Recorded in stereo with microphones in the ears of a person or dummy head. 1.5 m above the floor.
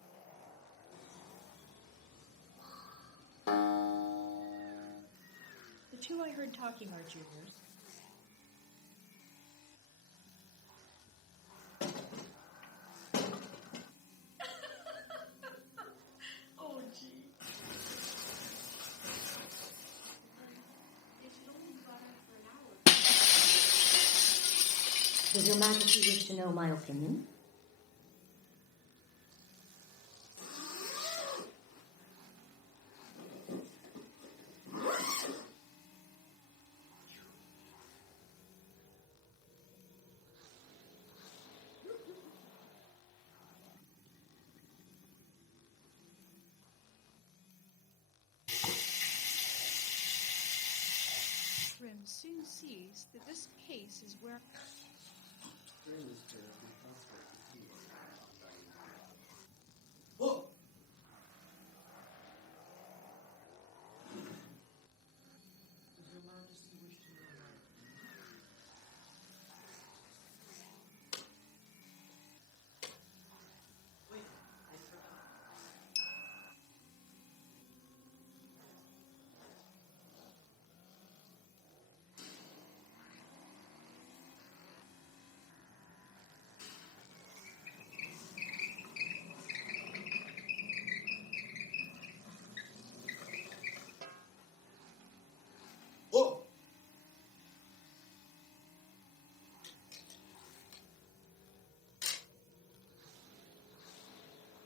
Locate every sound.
0.9 s laughter: 65° left (ahead or behind), 1.4 m; by 4.5 s 35° left (ahead or behind), 6 m
3.5 s a guitar: 60° left (ahead or behind), 1.8 m
5.9 s a woman speaking: 30° right (ahead or behind), 0.9 m
11.8 s a thud: 40° left (ahead or behind), 1.2 m
14.4 s a giggle: centre (ahead or behind), 3.5 m
17.4 s crumpling: 50° left (ahead or behind), 7 m
20.2 s a woman speaking: 55° left (ahead or behind), 7.5 m
22.9 s breaking glass: 35° left (ahead or behind), 0.7 m
25.3 s a woman speaking: 5° right (ahead or behind), 1.2 m
30.4 s a zipper: 65° left (ahead or behind), 7.5 m
37.1 s whispering: 80° left, 7 m
41.8 s laughter: 80° left, 2 m
48.5 s frying: 20° left (ahead or behind), 6 m
51.8 s a woman speaking: 40° left (ahead or behind), 0.6 m
54.5 s chewing: 70° left (ahead or behind), 8 m
55.8 s a man speaking: 80° left, 7.5 m
60.2 s a shout: 70° left (ahead or behind), 5.5 m
64.0 s a drawer: 75° left (ahead or behind), 4 m
65.9 s a woman speaking: 25° right (ahead or behind), 3 m
71.1 s hammering: 55° left (ahead or behind), 3 m
74.1 s a man speaking: 70° left (ahead or behind), 2.5 m
76.0 s a clink: 65° left (ahead or behind), 1.1 m
82.2 s a pop: 75° left (ahead or behind), 8 m
87.4 s a squeak: 40° left (ahead or behind), 1.5 m
94.0 s a snare drum: 50° right (ahead or behind), 0.7 m
96.1 s a shout: 20° left (ahead or behind), 2.5 m
99.6 s a camera shutter: 70° left (ahead or behind), 6.5 m